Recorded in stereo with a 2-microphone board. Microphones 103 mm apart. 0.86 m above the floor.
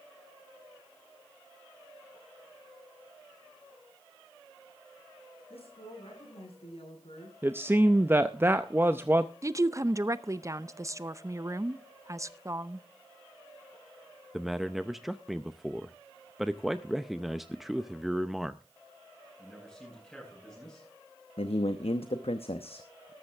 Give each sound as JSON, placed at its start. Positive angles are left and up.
{"t": 5.5, "sound": "a woman speaking", "side_deg": 70, "distance_m": 7.5}
{"t": 7.4, "sound": "a man speaking", "side_deg": -20, "distance_m": 0.6}
{"t": 9.4, "sound": "a woman speaking", "side_deg": -30, "distance_m": 0.6}
{"t": 14.3, "sound": "a man speaking", "side_deg": 0, "distance_m": 0.5}
{"t": 19.4, "sound": "a man speaking", "side_deg": 5, "distance_m": 8.0}
{"t": 21.4, "sound": "a man speaking", "side_deg": 70, "distance_m": 0.8}